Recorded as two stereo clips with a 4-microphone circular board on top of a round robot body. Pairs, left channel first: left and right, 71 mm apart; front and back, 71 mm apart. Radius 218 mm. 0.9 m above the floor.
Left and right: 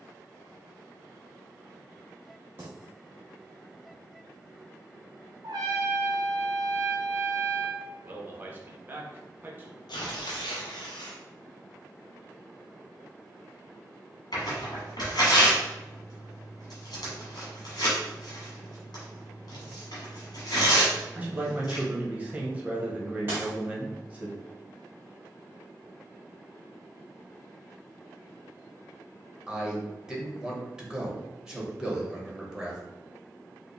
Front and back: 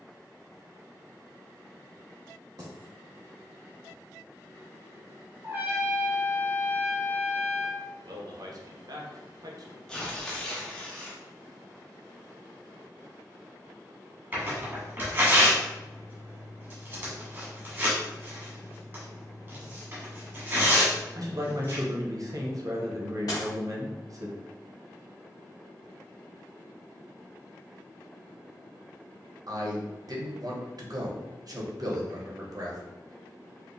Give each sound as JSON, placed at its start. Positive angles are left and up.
{"t": 2.6, "sound": "a dropped coin", "azimuth_deg": -150, "distance_m": 0.5}
{"t": 5.4, "sound": "a trumpet", "azimuth_deg": -115, "distance_m": 0.8}
{"t": 8.1, "sound": "a man speaking", "azimuth_deg": -155, "distance_m": 0.9}
{"t": 9.9, "sound": "tearing paper", "azimuth_deg": 80, "distance_m": 0.6}
{"t": 14.3, "sound": "tearing paper", "azimuth_deg": 120, "distance_m": 1.4}
{"t": 21.1, "sound": "a man speaking", "azimuth_deg": -155, "distance_m": 1.4}
{"t": 23.3, "sound": "a dropped coin", "azimuth_deg": -30, "distance_m": 0.5}
{"t": 29.5, "sound": "a man speaking", "azimuth_deg": -170, "distance_m": 1.5}